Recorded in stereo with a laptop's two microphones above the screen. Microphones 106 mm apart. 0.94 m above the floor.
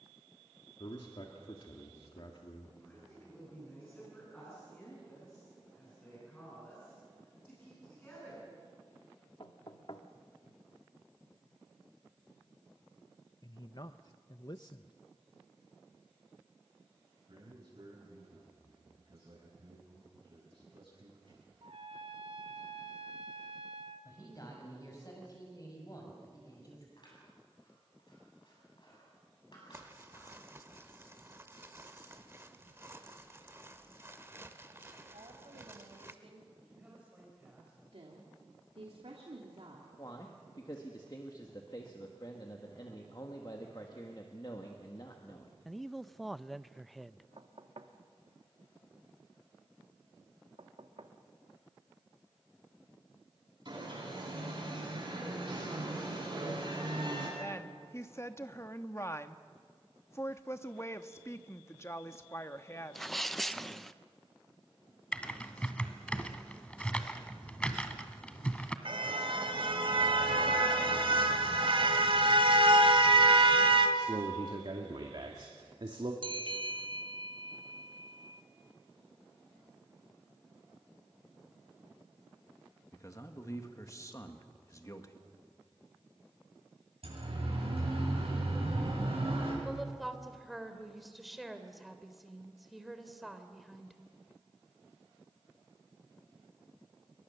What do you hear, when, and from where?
0.8 s a man speaking: 60° left (ahead or behind), 1.9 m
2.8 s a woman speaking: 20° left (ahead or behind), 10 m
9.4 s knocking: 60° left (ahead or behind), 1.3 m
13.4 s a man speaking: 45° left (ahead or behind), 0.6 m
17.3 s a man speaking: 60° right (ahead or behind), 8 m
21.6 s a trumpet: 75° right (ahead or behind), 2 m
24.1 s a man speaking: 40° left (ahead or behind), 6 m
27.0 s scissors: 50° left (ahead or behind), 7.5 m
29.7 s crumpling: 25° right (ahead or behind), 1.6 m
35.1 s a woman speaking: 85° right, 4 m
36.6 s a man speaking: 10° right (ahead or behind), 4 m
37.9 s a woman speaking: 75° right (ahead or behind), 3 m
40.0 s a man speaking: 45° left (ahead or behind), 1.6 m
45.6 s a man speaking: centre (ahead or behind), 0.5 m
47.4 s knocking: 70° right (ahead or behind), 1.2 m
53.6 s an alarm: 55° right (ahead or behind), 9.5 m
57.4 s a woman speaking: 25° left (ahead or behind), 1.2 m
63.0 s a sneeze: centre (ahead or behind), 0.6 m
65.1 s typing on a keyboard: 10° left (ahead or behind), 1.7 m
68.8 s a car horn: 60° right (ahead or behind), 2 m
74.0 s a man speaking: 55° right (ahead or behind), 2 m
76.2 s a bell: 55° right (ahead or behind), 1.3 m
82.9 s a man speaking: 35° left (ahead or behind), 1.5 m
87.0 s a siren: 80° right, 9 m; by 89.5 s 75° right (ahead or behind), 7 m
89.7 s a woman speaking: centre (ahead or behind), 3 m